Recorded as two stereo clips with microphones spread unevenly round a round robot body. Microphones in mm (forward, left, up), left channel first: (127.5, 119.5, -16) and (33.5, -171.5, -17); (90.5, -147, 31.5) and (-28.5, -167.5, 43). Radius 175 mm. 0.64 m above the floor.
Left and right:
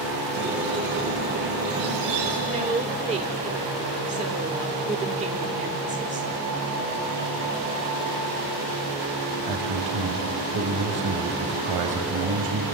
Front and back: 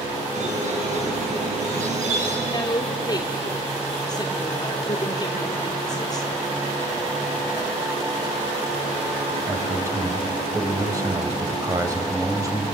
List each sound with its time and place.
0.3 s a squeak: 155° right, 5.5 m
2.5 s a woman speaking: 40° right, 1.8 m
9.5 s a man speaking: 105° right, 4 m